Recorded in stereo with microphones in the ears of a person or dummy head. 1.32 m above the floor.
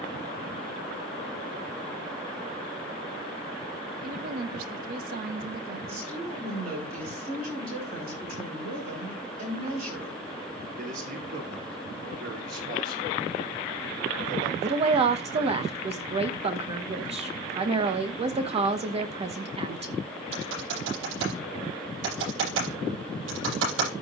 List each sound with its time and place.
4.0 s a woman speaking: 55° right (ahead or behind), 1.3 m
5.9 s a woman speaking: 45° right (ahead or behind), 5.5 m
10.8 s a man speaking: 65° right (ahead or behind), 2.5 m
14.6 s a woman speaking: 30° right (ahead or behind), 1.0 m
20.3 s typing on a keyboard: 80° right, 8.5 m